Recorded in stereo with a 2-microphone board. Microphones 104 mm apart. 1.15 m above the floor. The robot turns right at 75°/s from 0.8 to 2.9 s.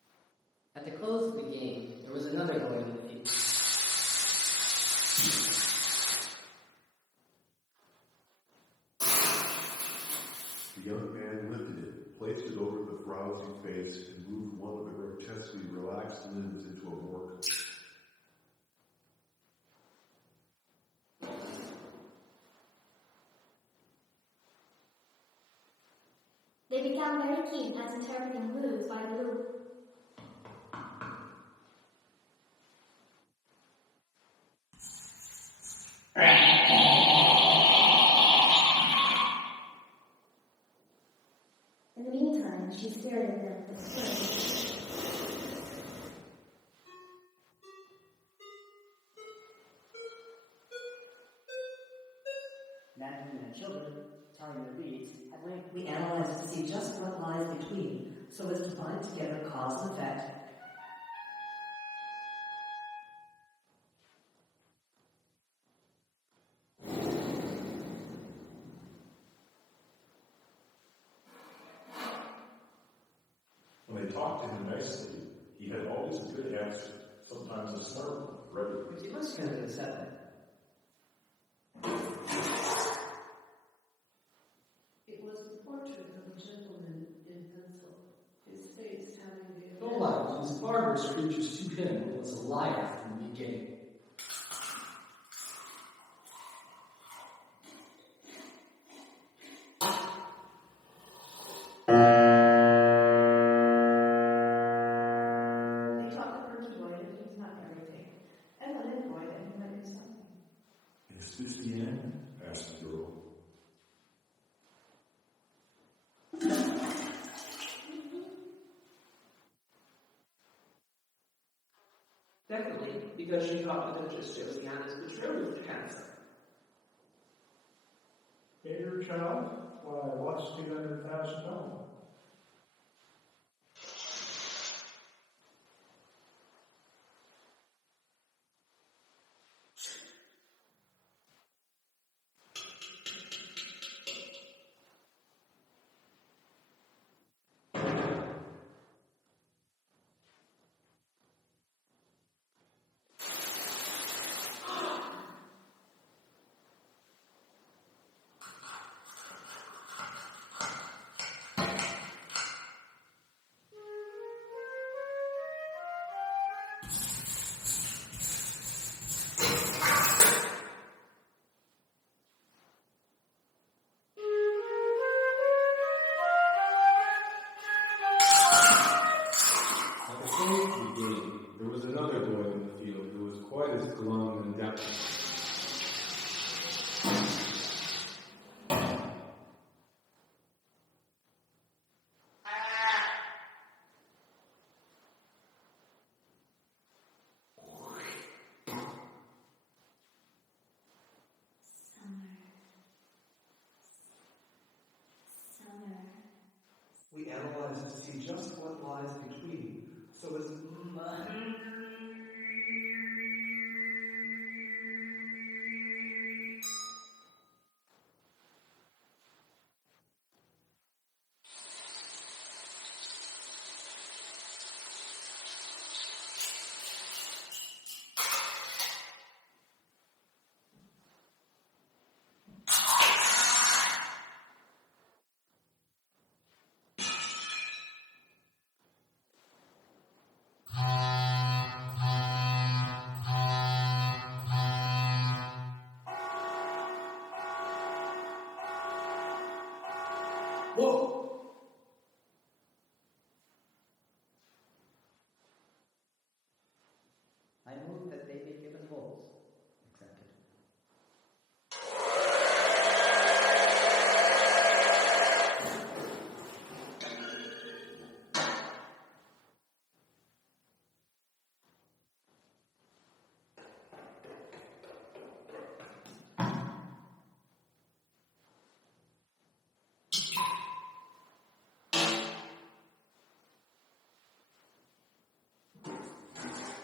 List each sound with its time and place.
0.8 s a man speaking: 175° right, 0.6 m; by 3.1 s 20° right, 0.6 m
3.2 s frying: 50° left (ahead or behind), 1.4 m
5.2 s a clunk: 55° left (ahead or behind), 1.4 m
9.0 s a hiss: 35° right (ahead or behind), 0.8 m
10.8 s a man speaking: 25° left (ahead or behind), 1.0 m
17.4 s dripping: 40° right (ahead or behind), 0.6 m
21.2 s a drawer: 40° right (ahead or behind), 0.7 m
26.7 s a woman speaking: 55° right (ahead or behind), 0.8 m
30.2 s knocking: 10° left (ahead or behind), 0.7 m
34.7 s writing: 25° right (ahead or behind), 0.5 m
36.1 s a scream: 40° left (ahead or behind), 1.3 m
42.0 s a woman speaking: 45° right (ahead or behind), 0.9 m
43.8 s breathing: 30° right (ahead or behind), 0.8 m
46.9 s a ringtone: 70° left (ahead or behind), 1.5 m
53.0 s a man speaking: 40° left (ahead or behind), 1.2 m
55.7 s a man speaking: 60° left (ahead or behind), 1.7 m
60.6 s a trumpet: 50° left (ahead or behind), 0.5 m
66.8 s breathing: 70° left (ahead or behind), 1.6 m
71.3 s sawing: centre (ahead or behind), 1.0 m
73.9 s a man speaking: 75° left (ahead or behind), 1.6 m
78.9 s a man speaking: 40° right (ahead or behind), 1.0 m
81.7 s crushing: 80° left, 1.6 m
85.1 s a woman speaking: 70° left (ahead or behind), 1.3 m
89.8 s a man speaking: 5° right (ahead or behind), 0.9 m
94.2 s chewing: 15° left (ahead or behind), 1.0 m
99.8 s a thud: 50° left (ahead or behind), 1.8 m
101.9 s a piano: 5° right (ahead or behind), 0.8 m
106.0 s a woman speaking: 40° left (ahead or behind), 1.5 m
111.1 s a man speaking: 25° right (ahead or behind), 0.6 m
116.3 s a toilet flushing: 5° left (ahead or behind), 0.6 m
117.8 s a child speaking: 85° left, 1.3 m
122.5 s a woman speaking: 40° left (ahead or behind), 1.2 m
128.6 s a man speaking: 60° left (ahead or behind), 1.8 m
133.8 s tearing paper: centre (ahead or behind), 1.1 m
139.8 s a sneeze: 70° left (ahead or behind), 1.2 m
142.6 s tapping: 5° left (ahead or behind), 1.0 m
147.7 s a gunshot: 60° left (ahead or behind), 0.6 m
153.2 s a hiss: 65° left (ahead or behind), 1.5 m
154.6 s a gasp: 80° left, 1.4 m
158.4 s scissors: 55° left (ahead or behind), 0.6 m
161.6 s a thud: 30° right (ahead or behind), 1.6 m
163.7 s a flute: 40° right (ahead or behind), 0.6 m
166.8 s writing: 60° left (ahead or behind), 0.9 m
169.4 s a dropped coin: 30° right (ahead or behind), 1.0 m
174.2 s a flute: 50° right (ahead or behind), 0.8 m
178.2 s chewing: 55° right (ahead or behind), 1.4 m
180.1 s a man speaking: 30° left (ahead or behind), 0.5 m
184.8 s frying: 5° right (ahead or behind), 0.6 m
187.0 s a door slam: 55° right (ahead or behind), 0.6 m
192.4 s a cat meowing: 40° right (ahead or behind), 0.5 m
197.6 s throat clearing: 10° right (ahead or behind), 0.5 m
201.6 s whispering: 80° left, 0.8 m
207.1 s a man speaking: 70° left (ahead or behind), 1.6 m
210.6 s singing: 55° left (ahead or behind), 0.7 m
216.6 s a bell: 85° left, 1.4 m
221.4 s frying: 45° left (ahead or behind), 0.8 m
226.4 s a camera shutter: 45° left (ahead or behind), 1.9 m
228.2 s a camera shutter: 50° left (ahead or behind), 1.2 m
230.7 s a whoosh: 60° left (ahead or behind), 1.7 m
232.7 s a camera shutter: 65° left (ahead or behind), 1.8 m
237.0 s dishes clattering: 80° left, 0.5 m
240.7 s a phone buzzing: 55° left (ahead or behind), 2.0 m
246.1 s a buzzer: 25° left (ahead or behind), 0.7 m
250.8 s a shout: 15° left (ahead or behind), 1.0 m
257.6 s a man speaking: 10° left (ahead or behind), 0.6 m
261.7 s a hair dryer: 70° left (ahead or behind), 1.3 m
265.5 s a rattle: 45° left (ahead or behind), 1.4 m
267.0 s a clunk: 45° left (ahead or behind), 1.9 m
273.6 s footsteps: 30° left (ahead or behind), 1.3 m; by 275.9 s 25° right (ahead or behind), 1.5 m
276.1 s tape being pulled: 15° right (ahead or behind), 0.6 m
280.1 s dripping: 50° left (ahead or behind), 1.1 m
281.9 s a snare drum: 5° right (ahead or behind), 0.8 m
285.7 s crushing: 55° right (ahead or behind), 1.2 m